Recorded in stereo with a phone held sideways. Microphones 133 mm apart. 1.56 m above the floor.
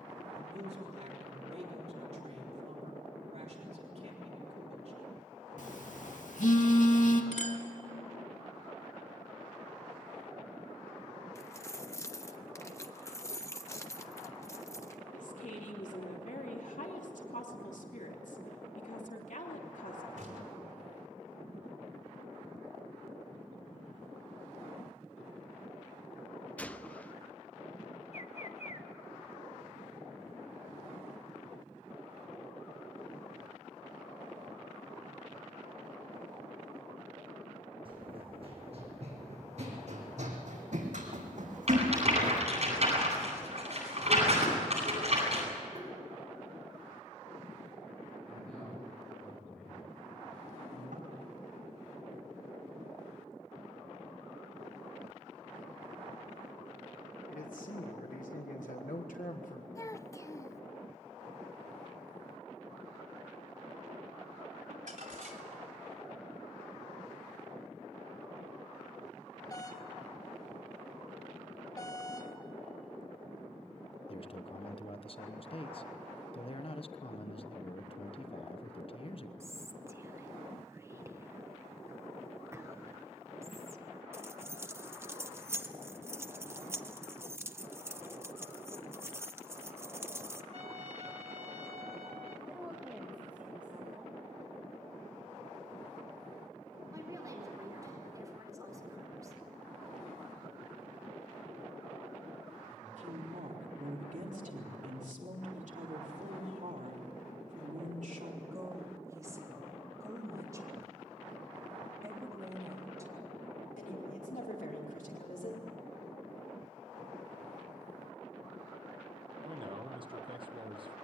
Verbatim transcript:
Bills collect and Legos are trained from rations of camping and convention. Miss Katie was in the very highest possible spirits because her gallant cousin, See where these Indians have no term for no term. They are still common throughout the southern states, though they are not as common as they were twenty-five or thirty years ago. Against him and smote each other full hard, for one shall go, he said, go, my child. Edward ran out. Anyway, it's never very critical, is it? You know, Mister Cuts was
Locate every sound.
0.3 s a man speaking: 55° right (ahead or behind), 3.5 m
5.6 s a phone buzzing: 70° left (ahead or behind), 2.5 m
7.3 s a clink: 65° left (ahead or behind), 2.5 m
11.3 s keys jangling: 20° left (ahead or behind), 1.0 m
15.1 s a woman speaking: 70° left (ahead or behind), 2.5 m
20.1 s a crack: 75° right (ahead or behind), 5 m
26.6 s a gunshot: 10° left (ahead or behind), 0.6 m
28.1 s a bird: 55° left (ahead or behind), 0.9 m
37.9 s running footsteps: 40° right (ahead or behind), 4 m; by 42.4 s 70° right (ahead or behind), 4.5 m
41.7 s a rattle: 55° right (ahead or behind), 9.5 m
45.8 s tapping: 45° right (ahead or behind), 5.5 m
48.2 s a man speaking: 5° left (ahead or behind), 9 m
50.9 s knocking: 80° right, 7 m
57.3 s a man speaking: 80° left, 1.6 m
59.8 s a child speaking: 25° left (ahead or behind), 0.5 m
64.7 s crumpling: 75° right (ahead or behind), 3.5 m
69.5 s a doorbell: 25° left (ahead or behind), 3 m
74.1 s a man speaking: 45° left (ahead or behind), 1.1 m
79.4 s whispering: 20° right (ahead or behind), 1.0 m
84.1 s keys jangling: 20° right (ahead or behind), 0.7 m
90.5 s a trumpet: 50° right (ahead or behind), 1.6 m
92.5 s a woman speaking: 10° right (ahead or behind), 2.5 m
96.9 s a woman speaking: 25° right (ahead or behind), 4.5 m
102.7 s a woman speaking: 75° right (ahead or behind), 4 m
108.4 s a woman speaking: 25° right (ahead or behind), 3.5 m
113.8 s a woman speaking: 75° left (ahead or behind), 5 m
119.4 s a man speaking: 40° right (ahead or behind), 0.9 m